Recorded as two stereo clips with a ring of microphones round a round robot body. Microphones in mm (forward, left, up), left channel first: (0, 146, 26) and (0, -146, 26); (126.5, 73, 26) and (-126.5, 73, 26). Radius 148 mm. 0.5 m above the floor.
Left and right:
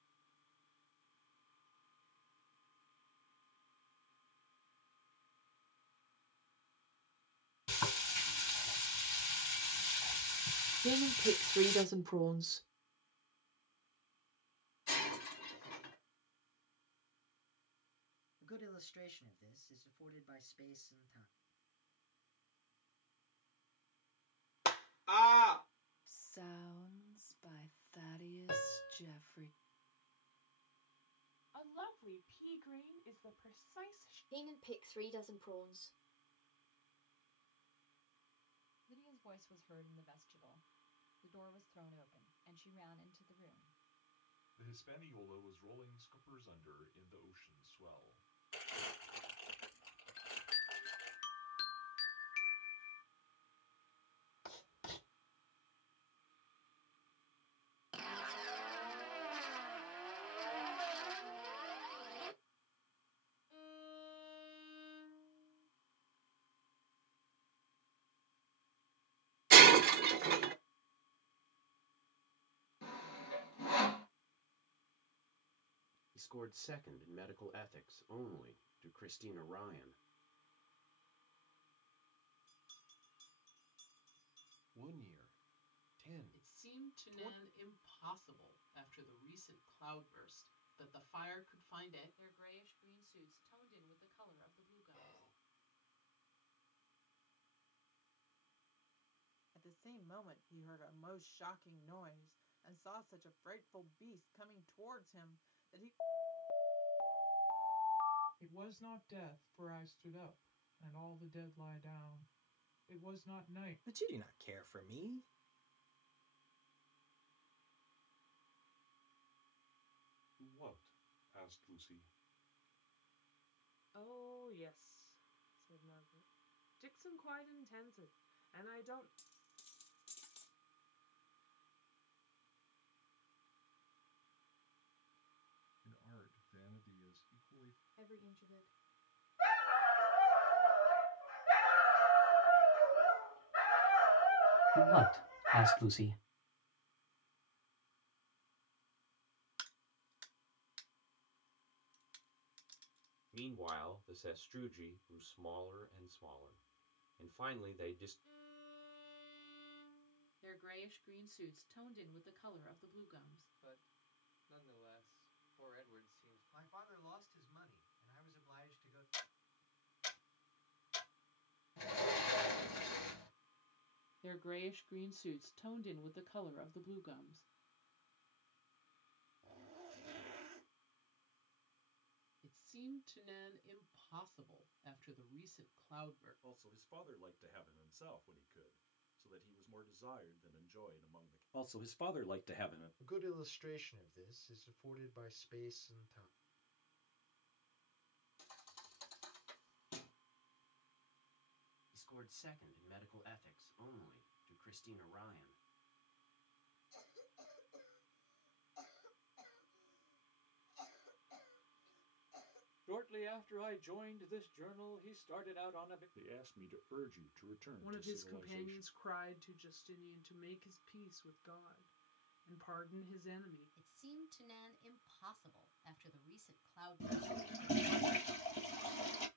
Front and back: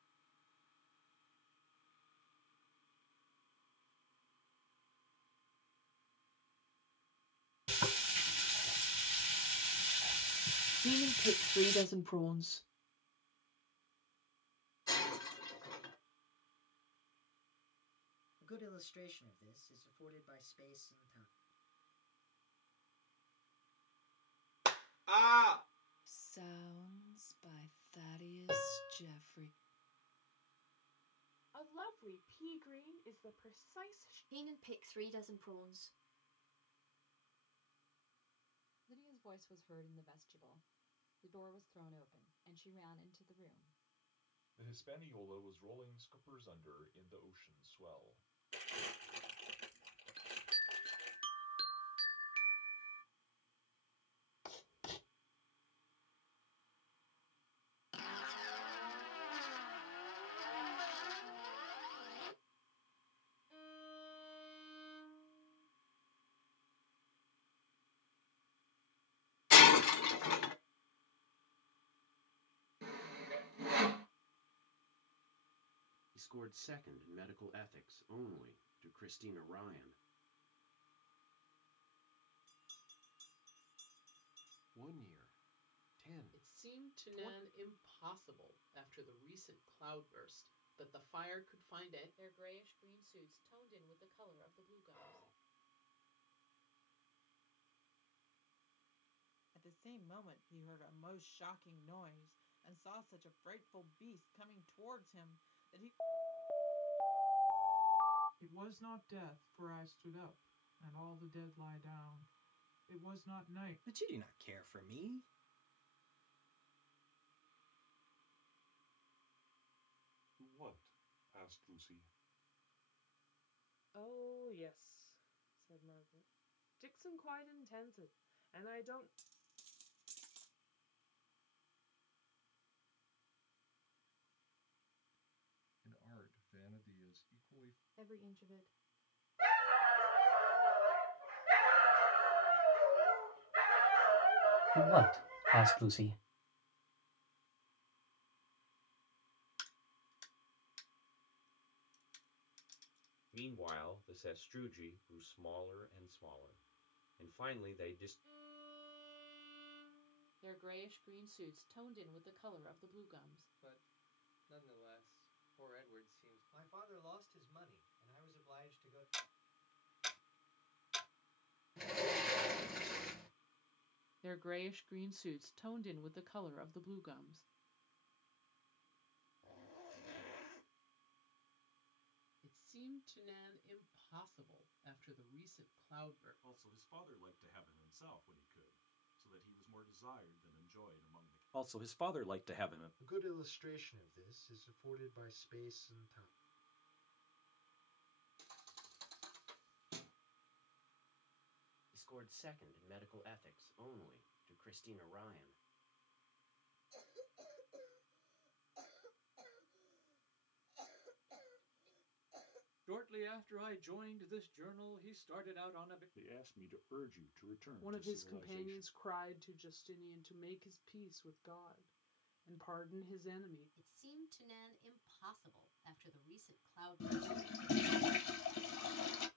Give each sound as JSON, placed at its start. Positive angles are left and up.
{"t": 7.7, "sound": "frying", "azimuth_deg": 115, "distance_m": 3.0}
{"t": 10.8, "sound": "a woman speaking", "azimuth_deg": -30, "distance_m": 0.9}
{"t": 14.9, "sound": "breaking glass", "azimuth_deg": 75, "distance_m": 2.0}
{"t": 18.4, "sound": "a man speaking", "azimuth_deg": 45, "distance_m": 2.5}
{"t": 24.6, "sound": "a scream", "azimuth_deg": 140, "distance_m": 2.0}
{"t": 26.1, "sound": "a woman speaking", "azimuth_deg": 15, "distance_m": 0.7}
{"t": 28.5, "sound": "a piano", "azimuth_deg": 110, "distance_m": 1.8}
{"t": 31.5, "sound": "a woman speaking", "azimuth_deg": 80, "distance_m": 2.0}
{"t": 34.3, "sound": "a woman speaking", "azimuth_deg": 160, "distance_m": 1.4}
{"t": 38.9, "sound": "a woman speaking", "azimuth_deg": 70, "distance_m": 1.8}
{"t": 44.6, "sound": "a man speaking", "azimuth_deg": 110, "distance_m": 3.0}
{"t": 48.5, "sound": "crumpling", "azimuth_deg": 120, "distance_m": 2.5}
{"t": 50.2, "sound": "a chime", "azimuth_deg": 110, "distance_m": 0.7}
{"t": 54.5, "sound": "writing", "azimuth_deg": 55, "distance_m": 2.0}
{"t": 57.9, "sound": "a zipper", "azimuth_deg": -5, "distance_m": 0.8}
{"t": 63.5, "sound": "a violin", "azimuth_deg": 95, "distance_m": 1.6}
{"t": 69.5, "sound": "breaking glass", "azimuth_deg": -30, "distance_m": 0.6}
{"t": 72.8, "sound": "sawing", "azimuth_deg": 130, "distance_m": 1.6}
{"t": 76.2, "sound": "a man speaking", "azimuth_deg": 170, "distance_m": 1.0}
{"t": 82.5, "sound": "a bell", "azimuth_deg": 110, "distance_m": 2.5}
{"t": 84.8, "sound": "a man speaking", "azimuth_deg": -95, "distance_m": 0.8}
{"t": 86.3, "sound": "a woman speaking", "azimuth_deg": 110, "distance_m": 2.5}
{"t": 92.2, "sound": "a woman speaking", "azimuth_deg": 110, "distance_m": 2.5}
{"t": 94.9, "sound": "whispering", "azimuth_deg": 75, "distance_m": 0.7}
{"t": 99.5, "sound": "a woman speaking", "azimuth_deg": 25, "distance_m": 0.8}
{"t": 106.0, "sound": "an alarm", "azimuth_deg": 85, "distance_m": 0.5}
{"t": 108.4, "sound": "a woman speaking", "azimuth_deg": 165, "distance_m": 2.0}
{"t": 113.9, "sound": "a man speaking", "azimuth_deg": -165, "distance_m": 0.8}
{"t": 120.4, "sound": "a man speaking", "azimuth_deg": 130, "distance_m": 2.0}
{"t": 123.9, "sound": "a woman speaking", "azimuth_deg": 45, "distance_m": 1.0}
{"t": 129.2, "sound": "a dropped coin", "azimuth_deg": 140, "distance_m": 1.6}
{"t": 135.8, "sound": "a man speaking", "azimuth_deg": 45, "distance_m": 2.5}
{"t": 138.0, "sound": "a woman speaking", "azimuth_deg": 105, "distance_m": 1.5}
{"t": 139.4, "sound": "a dog barking", "azimuth_deg": 110, "distance_m": 2.5}
{"t": 144.8, "sound": "a man speaking", "azimuth_deg": 75, "distance_m": 2.5}
{"t": 149.6, "sound": "a crack", "azimuth_deg": -10, "distance_m": 1.4}
{"t": 153.3, "sound": "a man speaking", "azimuth_deg": -30, "distance_m": 1.3}
{"t": 158.2, "sound": "a violin", "azimuth_deg": 135, "distance_m": 1.8}
{"t": 160.4, "sound": "a woman speaking", "azimuth_deg": 120, "distance_m": 1.5}
{"t": 163.6, "sound": "a man speaking", "azimuth_deg": 50, "distance_m": 1.7}
{"t": 166.5, "sound": "a man speaking", "azimuth_deg": 120, "distance_m": 3.0}
{"t": 169.1, "sound": "ticking", "azimuth_deg": 90, "distance_m": 0.7}
{"t": 171.8, "sound": "a sliding door", "azimuth_deg": 90, "distance_m": 1.9}
{"t": 174.2, "sound": "a woman speaking", "azimuth_deg": 95, "distance_m": 0.8}
{"t": 179.4, "sound": "a zipper", "azimuth_deg": -20, "distance_m": 0.9}
{"t": 182.4, "sound": "a woman speaking", "azimuth_deg": -160, "distance_m": 1.3}
{"t": 186.4, "sound": "a man speaking", "azimuth_deg": -170, "distance_m": 1.6}
{"t": 191.5, "sound": "a man speaking", "azimuth_deg": 90, "distance_m": 0.7}
{"t": 193.0, "sound": "a man speaking", "azimuth_deg": 180, "distance_m": 1.8}
{"t": 198.4, "sound": "a thud", "azimuth_deg": 130, "distance_m": 1.8}
{"t": 201.9, "sound": "a man speaking", "azimuth_deg": 100, "distance_m": 2.0}
{"t": 206.9, "sound": "a cough", "azimuth_deg": 115, "distance_m": 2.5}
{"t": 212.9, "sound": "a man speaking", "azimuth_deg": 150, "distance_m": 1.6}
{"t": 216.2, "sound": "a man speaking", "azimuth_deg": -40, "distance_m": 0.9}
{"t": 217.8, "sound": "a woman speaking", "azimuth_deg": 70, "distance_m": 1.4}
{"t": 223.8, "sound": "a woman speaking", "azimuth_deg": 180, "distance_m": 2.0}
{"t": 227.0, "sound": "a toilet flushing", "azimuth_deg": 20, "distance_m": 1.4}